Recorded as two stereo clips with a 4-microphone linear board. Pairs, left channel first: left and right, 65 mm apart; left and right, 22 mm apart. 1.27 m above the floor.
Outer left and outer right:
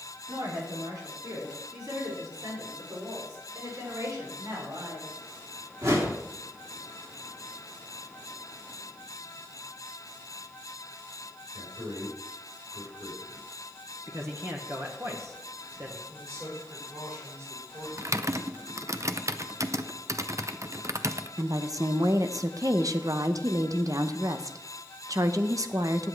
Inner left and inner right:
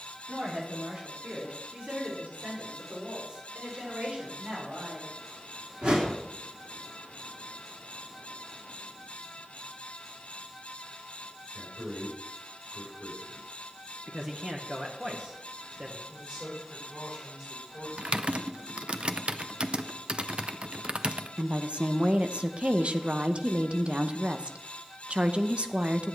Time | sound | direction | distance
0.3 | a woman speaking | 65° right (ahead or behind) | 4 m
5.8 | a whoosh | 55° right (ahead or behind) | 3.5 m
11.5 | a man speaking | 70° right (ahead or behind) | 6.5 m
14.1 | a man speaking | 45° right (ahead or behind) | 1.2 m
16.1 | a man speaking | 45° right (ahead or behind) | 6 m
18.0 | typing on a keyboard | 50° right (ahead or behind) | 0.5 m
21.4 | a woman speaking | 60° right (ahead or behind) | 0.7 m